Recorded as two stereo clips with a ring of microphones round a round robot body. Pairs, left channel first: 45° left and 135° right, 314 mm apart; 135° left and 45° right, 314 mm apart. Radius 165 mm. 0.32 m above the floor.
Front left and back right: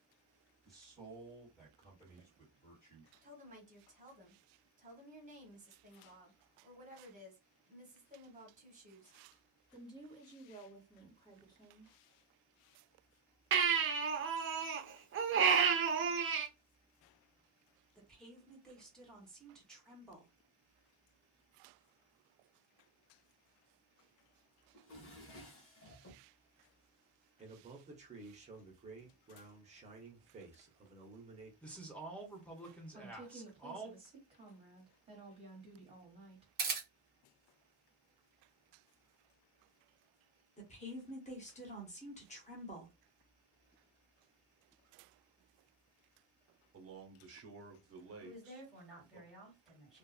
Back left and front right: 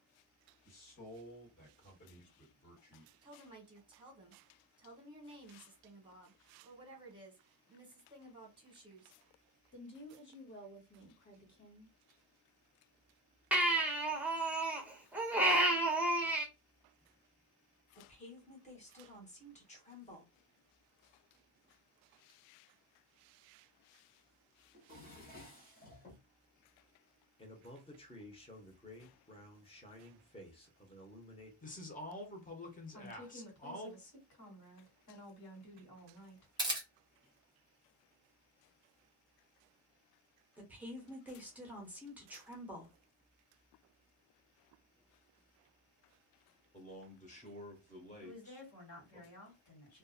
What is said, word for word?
The soul that accompanies with virtue. Tell them, my dear, tell them. Tell them your name, Missus Thingabob, or whatever it is, Missus Thingabob Two Shoes. Then do as you will with me, cried the king. The pavement they stood on seemed to tremble. And above the tree shone the great, round, shining face of an illuminate. This is all Republicans I'm ask. I'm taking the place all... of a sick comrade, that I'll be on duty all night. The pavement they stood on seemed to tremble. Along the shore of the lake. Who was there for not very often, that she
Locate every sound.
0.7 s a man speaking: 160° left, 1.9 m; by 3.1 s 80° left, 1.7 m
3.2 s a woman speaking: 100° right, 1.1 m
9.7 s a woman speaking: 115° left, 1.5 m
13.5 s a baby crying: 130° right, 0.6 m
17.9 s a woman speaking: 130° left, 1.1 m
24.7 s a drawer: 80° left, 1.1 m
27.4 s a man speaking: 175° right, 0.9 m
31.6 s a man speaking: 125° left, 0.9 m
32.9 s a woman speaking: 155° left, 1.6 m
36.6 s a camera shutter: 110° right, 1.2 m
40.6 s a woman speaking: 30° left, 0.9 m
46.7 s a man speaking: 165° right, 1.2 m
48.2 s a woman speaking: 135° left, 1.9 m